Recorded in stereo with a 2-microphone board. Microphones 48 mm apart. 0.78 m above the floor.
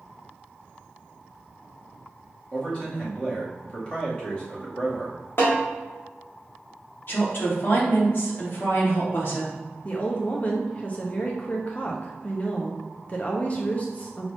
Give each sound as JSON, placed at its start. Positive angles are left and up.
{"t": 2.5, "sound": "a man speaking", "side_deg": 25, "distance_m": 1.6}
{"t": 5.4, "sound": "a snare drum", "side_deg": 55, "distance_m": 1.6}
{"t": 7.1, "sound": "a woman speaking", "side_deg": 55, "distance_m": 1.7}
{"t": 9.8, "sound": "a woman speaking", "side_deg": 30, "distance_m": 0.6}